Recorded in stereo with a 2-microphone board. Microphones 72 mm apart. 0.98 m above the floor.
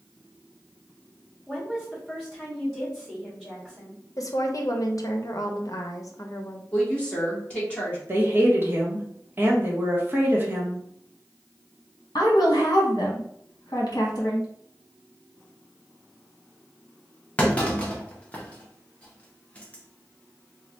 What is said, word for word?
When was the first time you did see him, Jackson? The swarthy woman turned her almond eyes on her work. Will you, sir, take charge? They hated him, and they were afraid of him. I will have them, cried Catherine.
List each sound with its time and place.
1.5 s a woman speaking: 5° left (ahead or behind), 2.0 m
4.2 s a woman speaking: 55° left (ahead or behind), 0.6 m
6.7 s a woman speaking: 20° left (ahead or behind), 1.8 m
8.1 s a woman speaking: 30° right (ahead or behind), 1.1 m
12.2 s a woman speaking: 65° left (ahead or behind), 0.9 m
17.4 s a clunk: 20° left (ahead or behind), 0.9 m